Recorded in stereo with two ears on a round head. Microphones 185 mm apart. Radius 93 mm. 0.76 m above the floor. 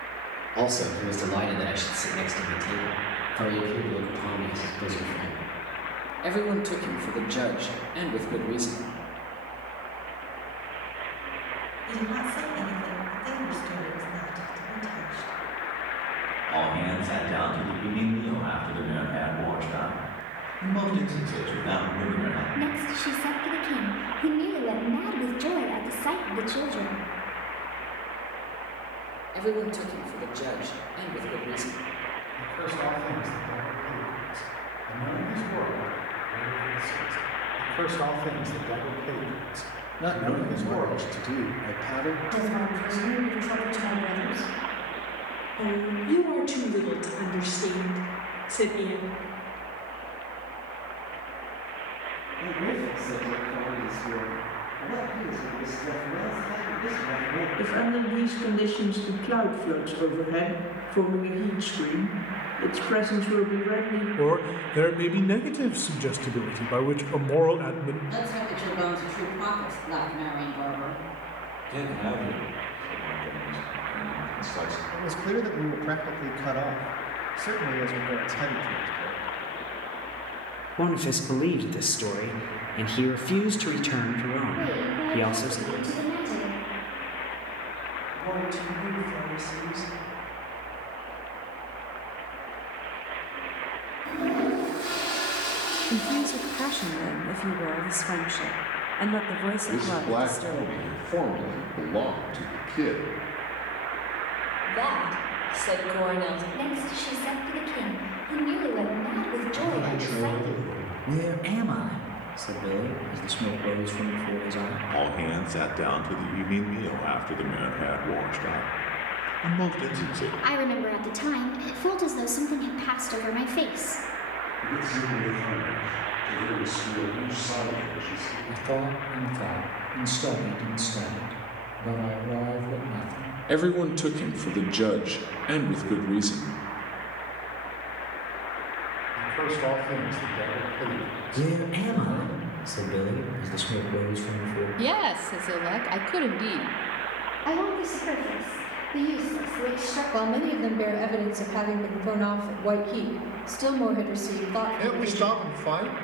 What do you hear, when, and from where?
0.6 s a man speaking: 25° right (ahead or behind), 2.5 m; by 5.3 s 15° left (ahead or behind), 8 m
6.2 s a man speaking: 5° right (ahead or behind), 1.4 m
11.9 s a woman speaking: 30° right (ahead or behind), 4 m
16.5 s a man speaking: 5° right (ahead or behind), 5.5 m
22.6 s a woman speaking: 40° right (ahead or behind), 1.8 m
29.3 s a man speaking: 20° right (ahead or behind), 2 m
32.4 s a man speaking: 25° left (ahead or behind), 4.5 m
37.6 s a man speaking: 15° right (ahead or behind), 2 m
40.0 s a man speaking: 20° left (ahead or behind), 0.8 m
42.3 s a woman speaking: 30° left (ahead or behind), 4.5 m
45.6 s a woman speaking: 55° left (ahead or behind), 1.5 m
52.4 s a man speaking: centre (ahead or behind), 5 m
57.6 s a woman speaking: 70° left (ahead or behind), 1.5 m
64.2 s a man speaking: 10° left (ahead or behind), 0.5 m
68.1 s a woman speaking: 5° right (ahead or behind), 5.5 m
71.7 s a man speaking: 5° right (ahead or behind), 3 m
74.9 s a man speaking: 20° right (ahead or behind), 0.9 m
80.8 s a man speaking: 25° left (ahead or behind), 0.8 m
84.6 s a woman speaking: 10° right (ahead or behind), 1.8 m
88.1 s a woman speaking: 20° right (ahead or behind), 4 m
94.0 s a toilet flushing: 25° left (ahead or behind), 2 m
95.9 s a woman speaking: 10° left (ahead or behind), 0.6 m
99.7 s a man speaking: 5° left (ahead or behind), 1.1 m
104.7 s a woman speaking: 50° right (ahead or behind), 2.5 m
106.5 s a woman speaking: 5° right (ahead or behind), 2.5 m
109.5 s a man speaking: 35° right (ahead or behind), 5.5 m
111.1 s a man speaking: 45° right (ahead or behind), 1.0 m
114.9 s a man speaking: 35° left (ahead or behind), 0.8 m
120.4 s a woman speaking: 45° left (ahead or behind), 1.2 m
124.6 s a man speaking: 35° right (ahead or behind), 4.5 m
128.5 s a man speaking: 45° right (ahead or behind), 3.5 m
133.5 s a man speaking: 5° right (ahead or behind), 0.8 m
139.2 s a man speaking: 5° left (ahead or behind), 2.5 m
141.3 s a man speaking: 50° left (ahead or behind), 2 m
144.8 s a woman speaking: 25° right (ahead or behind), 0.6 m
147.4 s a woman speaking: 5° right (ahead or behind), 1.6 m
150.1 s a woman speaking: 20° right (ahead or behind), 1.9 m
154.8 s a man speaking: 40° right (ahead or behind), 1.0 m